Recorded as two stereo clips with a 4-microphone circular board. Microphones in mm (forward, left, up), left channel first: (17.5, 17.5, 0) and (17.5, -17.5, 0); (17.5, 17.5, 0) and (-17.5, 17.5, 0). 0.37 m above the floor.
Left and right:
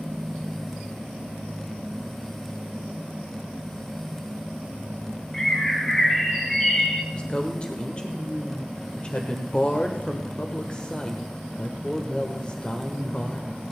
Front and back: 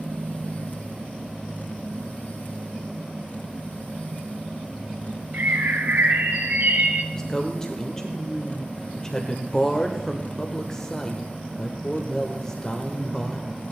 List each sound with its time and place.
5.3 s a bird: 160° left, 1.4 m
7.1 s a woman speaking: 60° left, 1.0 m